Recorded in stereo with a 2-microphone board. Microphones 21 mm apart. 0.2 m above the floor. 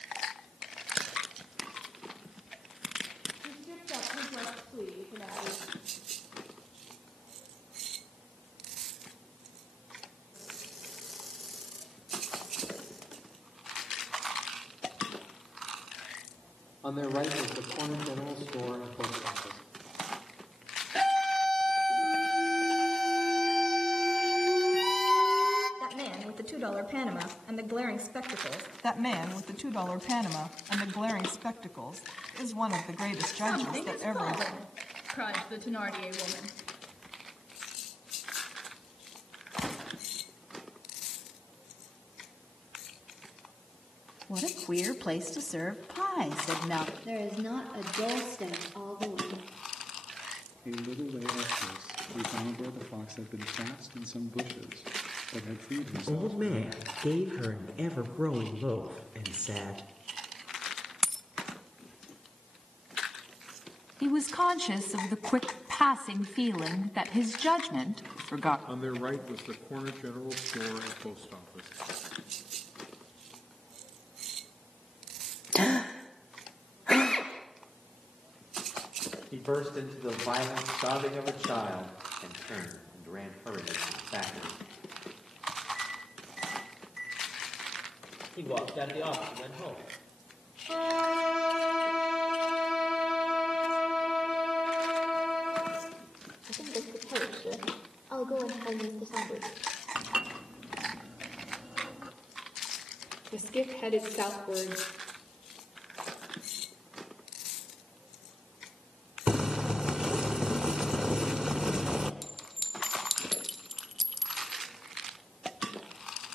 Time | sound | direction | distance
0.9 | a crack | 20° right (ahead or behind) | 2.5 m
3.4 | a woman speaking | 20° right (ahead or behind) | 7.5 m
10.3 | crushing | 20° right (ahead or behind) | 5 m
16.8 | a man speaking | 50° left (ahead or behind) | 8.5 m
20.9 | a scream | centre (ahead or behind) | 3 m
25.8 | a woman speaking | 60° right (ahead or behind) | 2.5 m
28.8 | a woman speaking | 15° left (ahead or behind) | 1.3 m
33.4 | a woman speaking | 60° left (ahead or behind) | 3.5 m
39.5 | an explosion | centre (ahead or behind) | 2 m
44.3 | a woman speaking | 10° left (ahead or behind) | 1.5 m
47.0 | a woman speaking | 70° right (ahead or behind) | 4 m
50.6 | a man speaking | 60° right (ahead or behind) | 3 m
55.9 | a woman speaking | 65° right (ahead or behind) | 3 m
61.0 | a dropped coin | 5° left (ahead or behind) | 0.7 m
64.0 | a woman speaking | 10° left (ahead or behind) | 1.5 m
68.7 | a man speaking | 15° right (ahead or behind) | 3 m
75.5 | a gasp | 50° left (ahead or behind) | 3 m
76.9 | a drill | 25° left (ahead or behind) | 3 m
79.3 | a man speaking | 5° right (ahead or behind) | 7.5 m
85.8 | a microwave | 15° right (ahead or behind) | 8.5 m
88.4 | a man speaking | 60° left (ahead or behind) | 6 m
90.7 | a violin | 35° right (ahead or behind) | 6.5 m
96.5 | a woman speaking | 55° left (ahead or behind) | 8 m
100.0 | dishes clattering | 60° right (ahead or behind) | 1.9 m
103.3 | a woman speaking | 55° left (ahead or behind) | 4.5 m
109.3 | boiling | 50° right (ahead or behind) | 1.5 m
112.2 | a clink | 5° right (ahead or behind) | 0.9 m